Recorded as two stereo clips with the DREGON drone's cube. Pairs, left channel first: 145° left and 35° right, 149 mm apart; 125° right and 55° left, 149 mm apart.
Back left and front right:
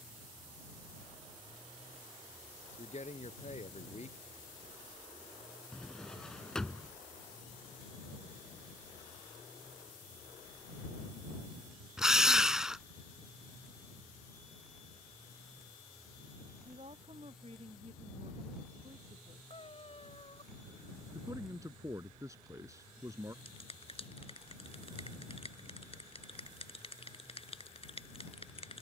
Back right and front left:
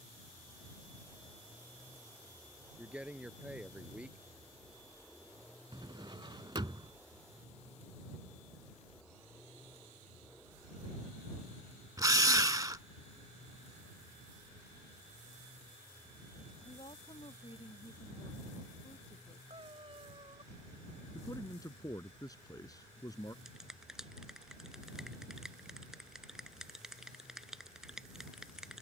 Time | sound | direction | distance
2.8 | a man speaking | 135° left | ?
5.7 | a drawer | 65° left | ?
12.0 | a drill | 45° left | ?
16.6 | a woman speaking | 75° right | ?
19.5 | a cat meowing | 100° left | ?
21.1 | a man speaking | 85° right | ?
23.4 | a finger snap | 140° left | ?